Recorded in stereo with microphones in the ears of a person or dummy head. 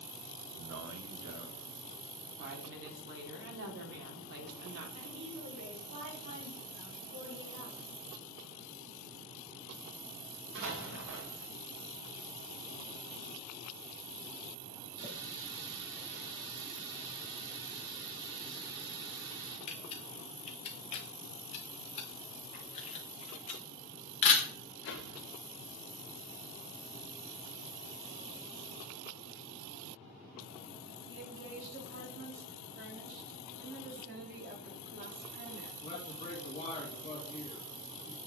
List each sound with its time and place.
0.6 s a man speaking: 70° right (ahead or behind), 0.8 m
2.4 s a woman speaking: 55° right (ahead or behind), 1.1 m
5.0 s a woman speaking: 75° right (ahead or behind), 4 m
10.6 s an explosion: 70° right (ahead or behind), 1.0 m
15.0 s a running tap: 55° right (ahead or behind), 1.5 m
19.7 s a camera shutter: 35° left (ahead or behind), 0.9 m
24.8 s a whoosh: 40° left (ahead or behind), 1.0 m
31.1 s a woman speaking: 50° right (ahead or behind), 1.1 m
35.8 s a man speaking: 30° left (ahead or behind), 2.5 m